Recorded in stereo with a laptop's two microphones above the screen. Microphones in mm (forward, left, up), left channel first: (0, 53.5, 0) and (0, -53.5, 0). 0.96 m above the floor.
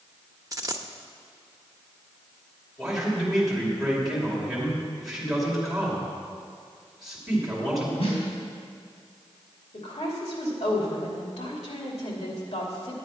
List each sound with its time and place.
0.5 s a dropped coin: 35° right (ahead or behind), 0.6 m
2.8 s a man speaking: centre (ahead or behind), 2.5 m
8.0 s a snare drum: 75° left (ahead or behind), 3 m
9.7 s a woman speaking: 75° left (ahead or behind), 2.5 m